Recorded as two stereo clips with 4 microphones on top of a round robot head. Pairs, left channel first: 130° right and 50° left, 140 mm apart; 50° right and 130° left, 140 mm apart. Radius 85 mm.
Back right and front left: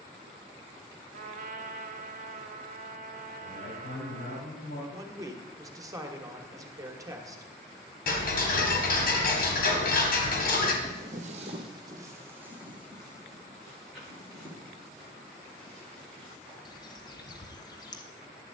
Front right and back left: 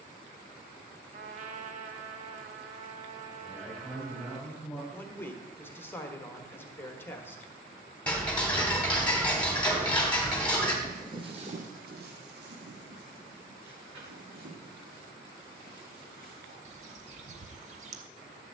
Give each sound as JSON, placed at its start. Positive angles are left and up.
{"t": 1.1, "sound": "a trumpet", "azimuth_deg": 90, "distance_m": 0.8}
{"t": 3.4, "sound": "a man speaking", "azimuth_deg": -145, "distance_m": 3.0}
{"t": 4.9, "sound": "a man speaking", "azimuth_deg": 10, "distance_m": 1.2}
{"t": 8.1, "sound": "ticking", "azimuth_deg": -130, "distance_m": 1.9}
{"t": 10.8, "sound": "footsteps", "azimuth_deg": 55, "distance_m": 1.0}
{"t": 16.6, "sound": "a bird", "azimuth_deg": 170, "distance_m": 0.7}